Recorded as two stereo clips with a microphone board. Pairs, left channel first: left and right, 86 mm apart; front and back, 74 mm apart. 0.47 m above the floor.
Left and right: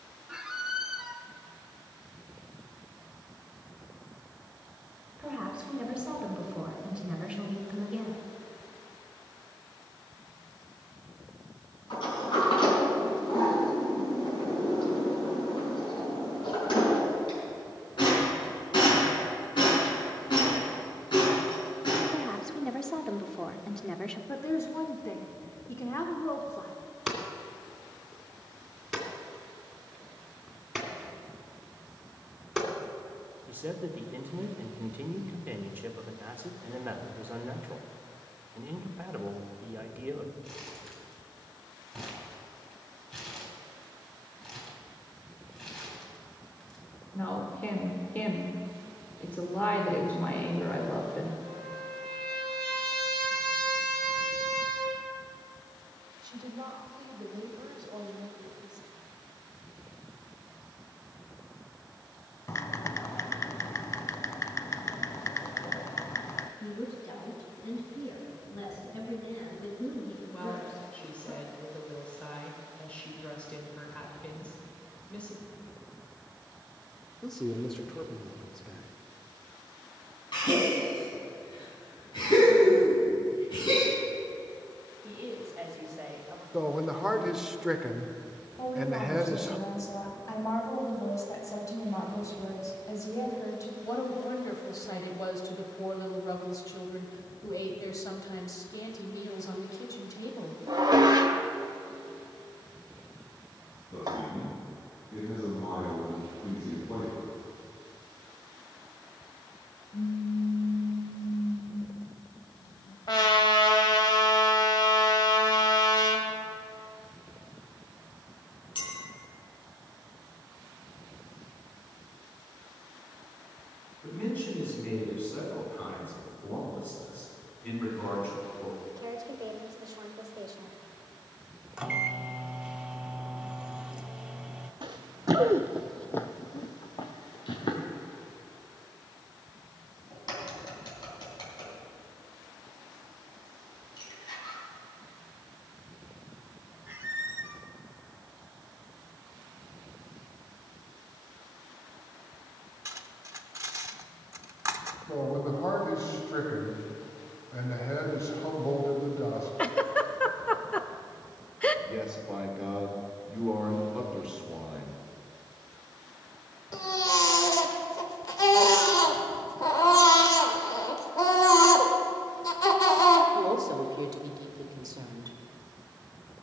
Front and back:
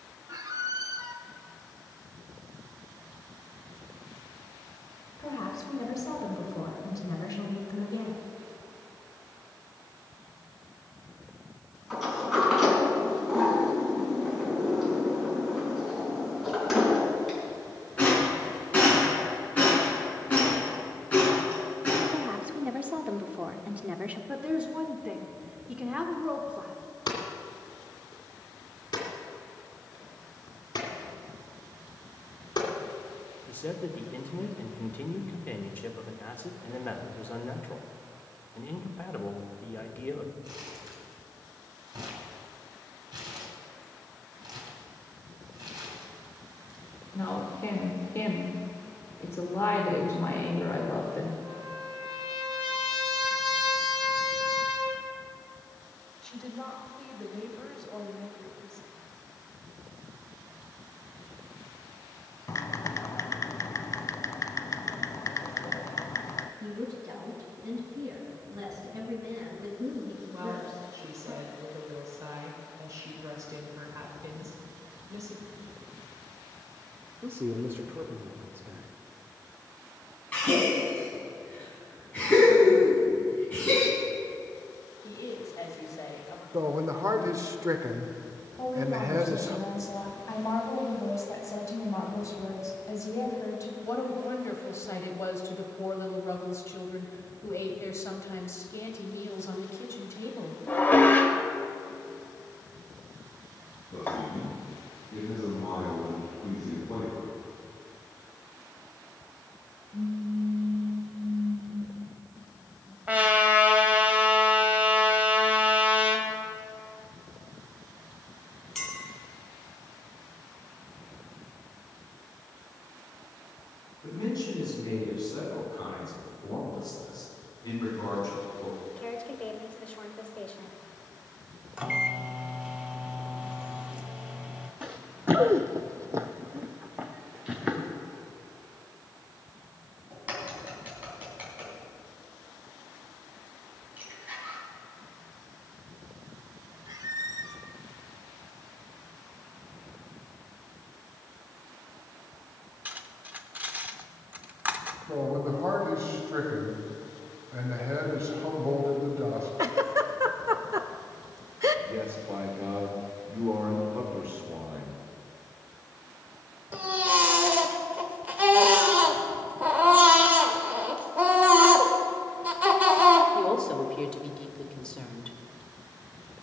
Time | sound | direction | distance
0.3 | a squeak | 170° right | 0.7 m
5.2 | a woman speaking | 15° right | 2.5 m
11.9 | a sliding door | 95° left | 5 m
18.0 | a rattle | 70° left | 4.5 m
22.1 | a woman speaking | 160° left | 0.8 m
24.3 | a woman speaking | 120° left | 0.9 m
27.1 | hammering | straight ahead | 2 m
33.5 | a man speaking | 45° right | 1.2 m
40.4 | crumpling | 170° left | 4 m
47.1 | a woman speaking | 30° left | 1.4 m
51.4 | a trumpet | 170° left | 2 m
56.2 | a woman speaking | 85° right | 1.6 m
62.5 | typing on a keyboard | 40° left | 0.6 m
66.6 | a woman speaking | 140° left | 5 m
70.3 | a woman speaking | 160° left | 2.0 m
77.2 | a man speaking | 170° left | 1.0 m
80.3 | a gasp | 70° left | 5 m
85.0 | a woman speaking | 10° right | 1.6 m
86.5 | a man speaking | 175° right | 1.0 m
88.6 | a woman speaking | 45° left | 3 m
93.8 | a woman speaking | 50° left | 2 m
100.7 | dishes clattering | 60° right | 1.1 m
103.9 | a man speaking | 35° left | 5 m
109.9 | a pop | 80° left | 1.0 m
113.1 | a trumpet | 115° left | 1.5 m
118.8 | a clink | 85° left | 3 m
124.0 | a man speaking | 20° left | 5 m
128.9 | a woman speaking | 65° right | 1.4 m
131.8 | a microwave | 145° right | 0.7 m
134.8 | running footsteps | 110° right | 1.3 m
140.1 | a crack | 115° left | 3.5 m
146.9 | a squeak | 155° right | 0.7 m
152.8 | cutlery clinking | 125° right | 0.7 m
155.1 | a man speaking | 140° left | 2.5 m
159.6 | a giggle | 160° left | 0.5 m
161.8 | a man speaking | 160° right | 1.6 m
166.7 | a baby crying | 120° left | 1.2 m
173.3 | a woman speaking | 75° right | 1.2 m